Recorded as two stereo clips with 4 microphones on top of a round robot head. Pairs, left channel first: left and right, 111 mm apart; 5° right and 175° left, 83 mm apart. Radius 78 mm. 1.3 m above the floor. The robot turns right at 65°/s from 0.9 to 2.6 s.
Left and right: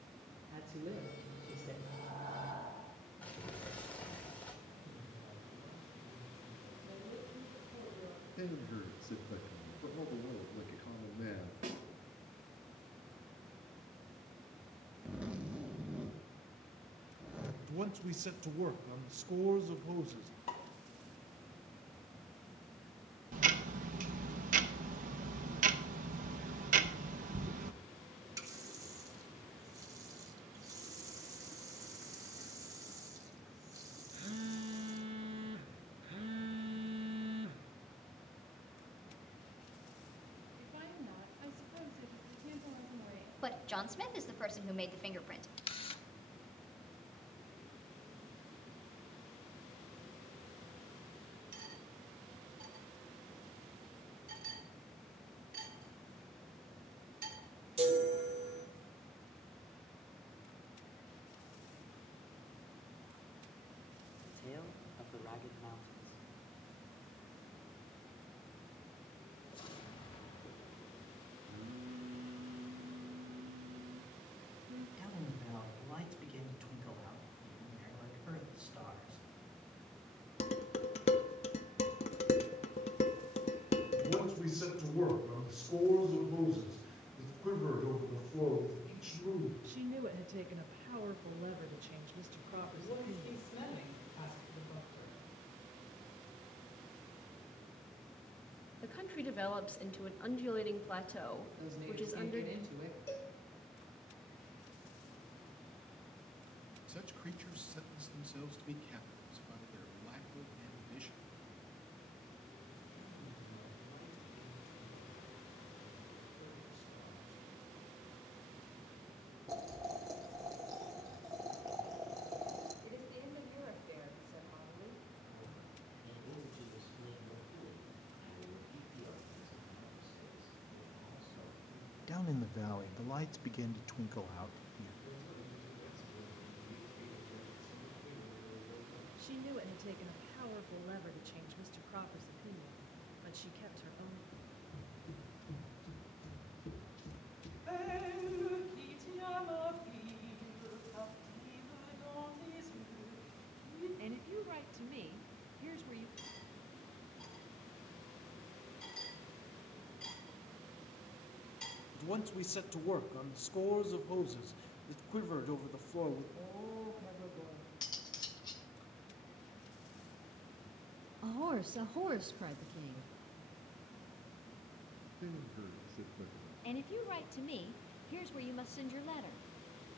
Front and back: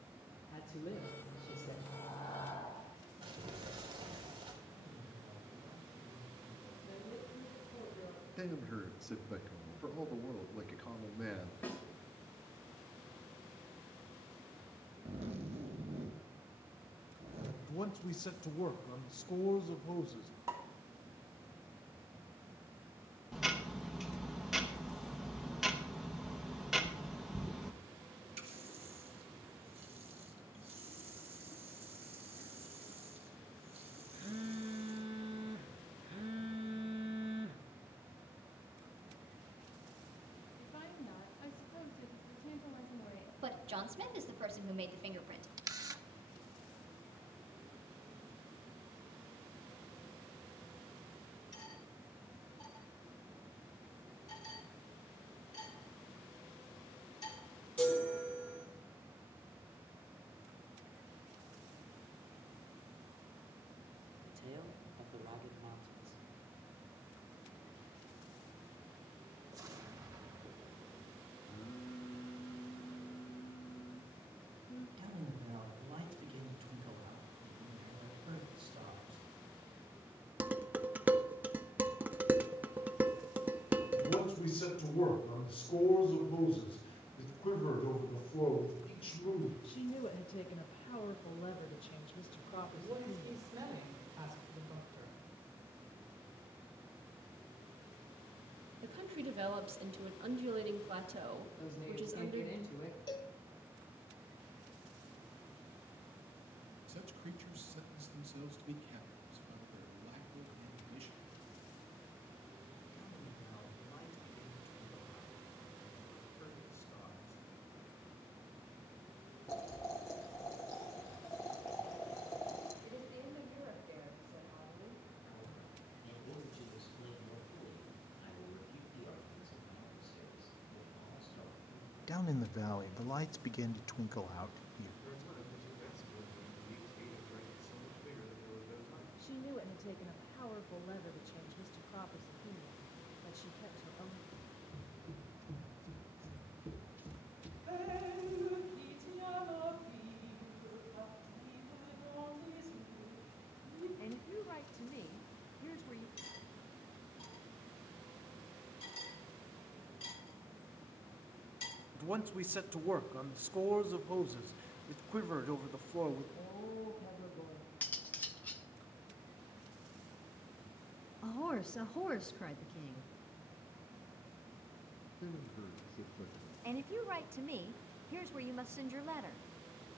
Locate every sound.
0.5 s a man speaking: 55° right, 1.4 m; by 1.8 s straight ahead, 1.4 m
1.9 s breathing: 80° right, 6 m; by 2.9 s 30° right, 6 m
3.2 s crumpling: 165° left, 4 m
4.6 s a man speaking: 125° right, 8 m
6.8 s a woman speaking: 35° right, 6.5 m
8.4 s a man speaking: 85° left, 1.7 m
11.6 s a snare drum: 80° right, 2 m
15.1 s a zipper: 170° right, 1.3 m
17.6 s a man speaking: 60° right, 0.6 m
20.5 s a pop: 120° left, 1.9 m
23.3 s ticking: 100° right, 0.8 m
28.4 s a running tap: 150° right, 1.4 m
34.1 s a phone buzzing: 130° right, 0.8 m
40.6 s a woman speaking: 55° right, 1.5 m
43.4 s a woman speaking: 175° left, 1.4 m
45.6 s a camera shutter: 130° left, 0.9 m
51.5 s cutlery clinking: 70° right, 1.3 m
57.8 s a chime: 85° right, 1.1 m
64.2 s a man speaking: 165° left, 1.6 m
69.5 s an explosion: 130° left, 1.3 m
71.5 s singing: 70° right, 1.0 m
75.0 s a man speaking: 170° right, 5 m
80.4 s dishes clattering: 105° left, 0.6 m
83.9 s a man speaking: 5° right, 7.5 m
89.6 s a woman speaking: 55° right, 0.9 m
92.5 s a man speaking: 130° left, 3.5 m
98.8 s a woman speaking: 165° left, 1.4 m
101.6 s a woman speaking: 60° right, 2.5 m
103.1 s a cowbell: 20° left, 1.9 m
106.9 s a man speaking: 170° right, 1.3 m
112.9 s a man speaking: 50° left, 5 m
119.5 s boiling: 50° right, 1.0 m
122.8 s a woman speaking: 145° right, 2.5 m
125.2 s a man speaking: 10° right, 8 m
132.1 s a man speaking: 35° left, 0.5 m
135.0 s a man speaking: 50° left, 2 m
139.2 s a woman speaking: 75° right, 0.7 m
144.3 s running footsteps: 135° left, 3.5 m; by 148.4 s 95° left, 3 m
147.7 s dripping: straight behind, 1.7 m
154.0 s a woman speaking: 70° right, 0.6 m
156.2 s cutlery clinking: 5° left, 2 m
161.9 s a man speaking: 110° left, 0.8 m
166.3 s a woman speaking: 10° right, 1.5 m
167.8 s cutlery clinking: 50° left, 0.6 m
171.2 s a woman speaking: 80° right, 0.5 m
175.2 s a man speaking: 60° right, 0.7 m
176.6 s a woman speaking: 115° left, 0.7 m